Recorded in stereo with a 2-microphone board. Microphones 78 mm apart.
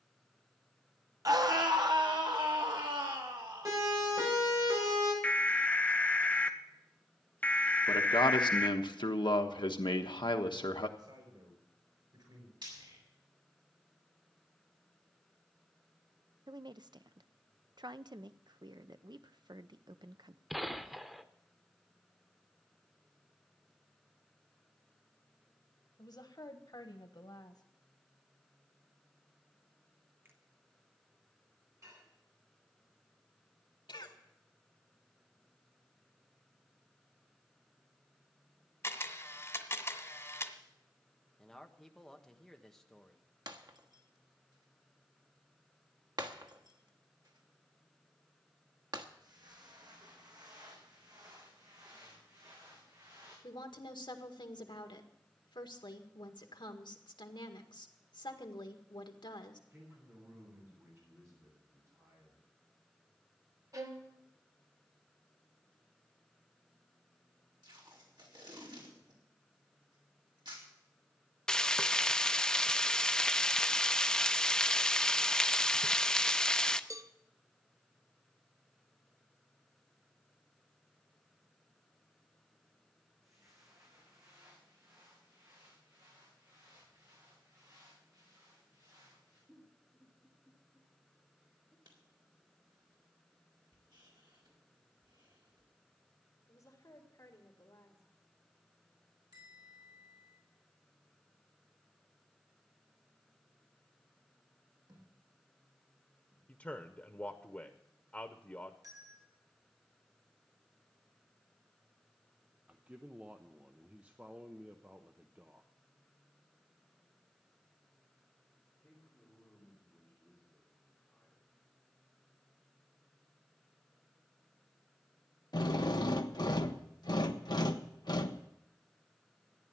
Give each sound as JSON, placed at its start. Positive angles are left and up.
{"t": 1.2, "sound": "a scream", "side_deg": -50, "distance_m": 1.2}
{"t": 3.6, "sound": "a siren", "side_deg": -55, "distance_m": 9.5}
{"t": 5.2, "sound": "an alarm", "side_deg": 20, "distance_m": 1.0}
{"t": 7.9, "sound": "a man speaking", "side_deg": 90, "distance_m": 1.3}
{"t": 11.0, "sound": "a man speaking", "side_deg": -70, "distance_m": 6.5}
{"t": 12.6, "sound": "frying", "side_deg": -80, "distance_m": 7.5}
{"t": 16.5, "sound": "a woman speaking", "side_deg": -65, "distance_m": 0.6}
{"t": 20.5, "sound": "a gunshot", "side_deg": 0, "distance_m": 0.8}
{"t": 26.0, "sound": "a woman speaking", "side_deg": 60, "distance_m": 1.3}
{"t": 30.2, "sound": "a finger snap", "side_deg": -30, "distance_m": 1.9}
{"t": 31.8, "sound": "dishes clattering", "side_deg": -50, "distance_m": 9.5}
{"t": 33.9, "sound": "a cough", "side_deg": 80, "distance_m": 2.5}
{"t": 38.8, "sound": "a camera shutter", "side_deg": 35, "distance_m": 1.5}
{"t": 41.4, "sound": "a man speaking", "side_deg": 5, "distance_m": 1.3}
{"t": 43.5, "sound": "breaking glass", "side_deg": -60, "distance_m": 1.3}
{"t": 49.2, "sound": "footsteps", "side_deg": -65, "distance_m": 3.5}
{"t": 53.4, "sound": "a woman speaking", "side_deg": 80, "distance_m": 1.8}
{"t": 59.7, "sound": "a man speaking", "side_deg": -40, "distance_m": 10.0}
{"t": 63.7, "sound": "a violin", "side_deg": -45, "distance_m": 1.6}
{"t": 67.6, "sound": "tape being pulled", "side_deg": -75, "distance_m": 4.5}
{"t": 71.5, "sound": "frying", "side_deg": 10, "distance_m": 0.6}
{"t": 76.9, "sound": "a cowbell", "side_deg": -45, "distance_m": 0.6}
{"t": 83.2, "sound": "footsteps", "side_deg": -45, "distance_m": 4.0}
{"t": 89.5, "sound": "a giggle", "side_deg": -20, "distance_m": 5.0}
{"t": 91.8, "sound": "writing", "side_deg": -75, "distance_m": 4.0}
{"t": 96.5, "sound": "a woman speaking", "side_deg": 45, "distance_m": 3.5}
{"t": 99.3, "sound": "a bell", "side_deg": -75, "distance_m": 7.0}
{"t": 104.9, "sound": "a thud", "side_deg": -70, "distance_m": 7.5}
{"t": 106.5, "sound": "a man speaking", "side_deg": 20, "distance_m": 0.9}
{"t": 108.8, "sound": "a bell", "side_deg": -55, "distance_m": 6.0}
{"t": 112.7, "sound": "a man speaking", "side_deg": -20, "distance_m": 0.7}
{"t": 118.8, "sound": "a man speaking", "side_deg": 10, "distance_m": 5.0}
{"t": 125.5, "sound": "a drill", "side_deg": 65, "distance_m": 0.9}